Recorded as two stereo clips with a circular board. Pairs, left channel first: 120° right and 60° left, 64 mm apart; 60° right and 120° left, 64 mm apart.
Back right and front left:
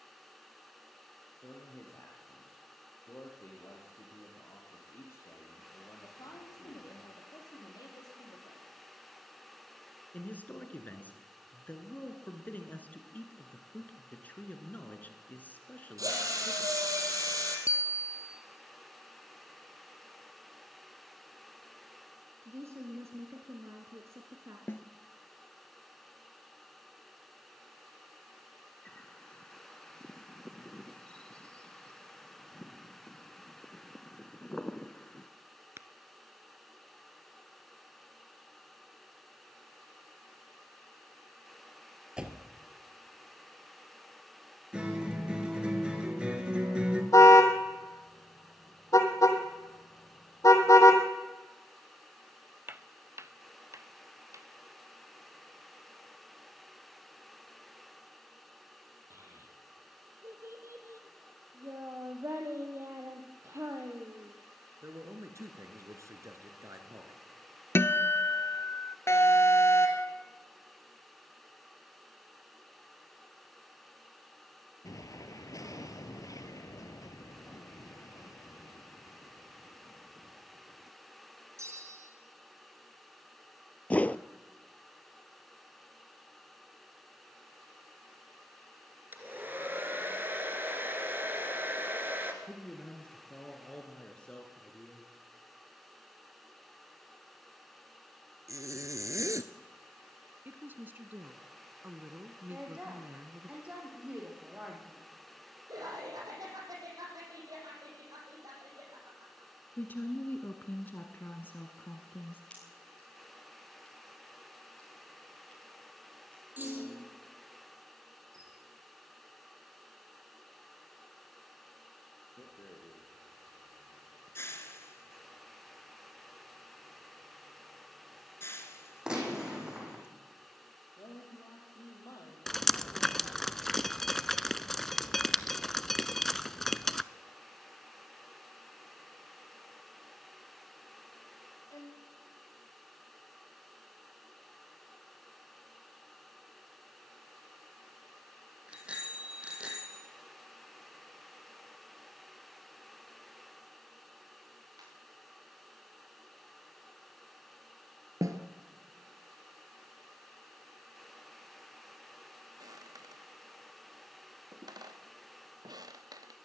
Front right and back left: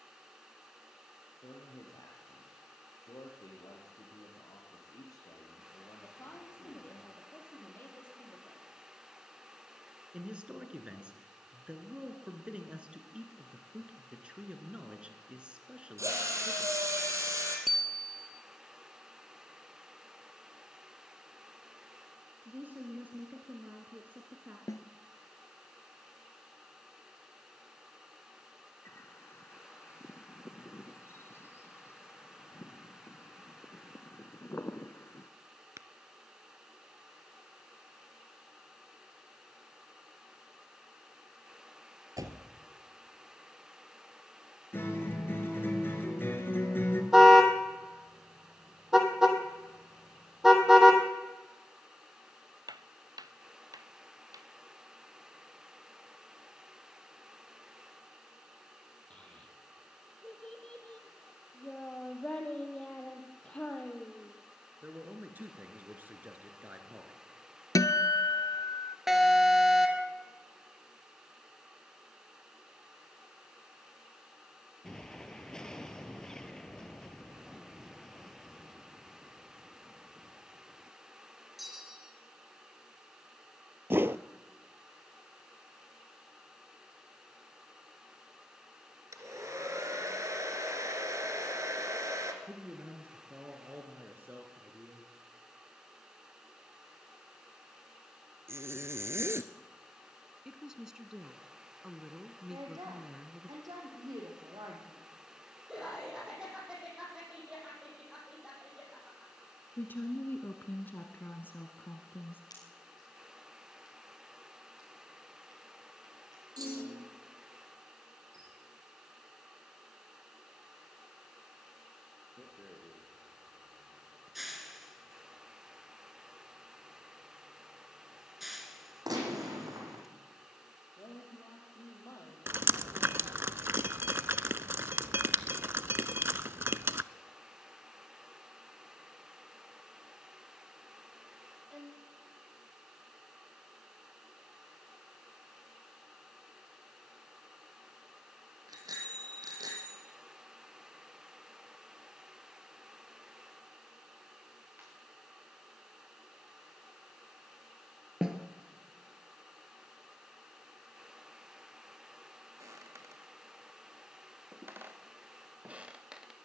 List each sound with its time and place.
1.4 s a man speaking: 70° right, 4 m
6.0 s a woman speaking: 115° right, 5 m
10.1 s a man speaking: 175° right, 2.5 m
16.0 s a drill: 80° left, 4 m
17.7 s a bicycle bell: 150° right, 2 m
22.4 s a woman speaking: 70° left, 2 m
24.7 s a snare drum: 75° right, 0.8 m
28.9 s a bird: 55° right, 0.8 m
35.8 s tapping: 95° left, 0.8 m
42.2 s a door slam: 135° left, 1.8 m
44.7 s a guitar: 10° right, 3 m
47.1 s a car horn: 155° right, 2.5 m
52.7 s footsteps: 115° left, 0.6 m; by 54.5 s 100° left, 2.5 m
59.1 s a child speaking: 15° left, 3 m
64.8 s a man speaking: 65° left, 2.5 m
67.8 s a guitar: 75° right, 0.7 m
69.1 s an alarm: 155° right, 2.5 m
74.8 s an explosion: 140° right, 1.2 m
81.6 s a bell: 35° left, 3 m
83.9 s a whoosh: 170° left, 0.7 m
89.1 s a hair dryer: 110° left, 2.5 m
92.4 s a man speaking: 170° left, 2.5 m
98.5 s a zipper: 80° left, 1.0 m
100.5 s a woman speaking: 45° left, 1.3 m
102.5 s a woman speaking: 130° left, 7 m
105.7 s laughter: 45° left, 6 m
109.8 s a woman speaking: 90° right, 1.3 m
112.5 s a pop: 45° right, 5.5 m
116.6 s a clunk: 115° left, 4 m
118.3 s a squeak: 85° left, 8 m
122.4 s a rattle: 155° right, 2.5 m
129.1 s a gunshot: 135° left, 6 m
131.0 s a woman speaking: 95° right, 5.5 m
132.5 s dripping: 155° left, 0.5 m
141.7 s a violin: 155° right, 5 m
148.7 s a bicycle bell: 130° left, 4 m
154.8 s a ringtone: 60° left, 8.5 m
158.2 s a snare drum: 45° left, 1.8 m
162.6 s footsteps: 80° left, 2.5 m; by 166.4 s 40° left, 1.4 m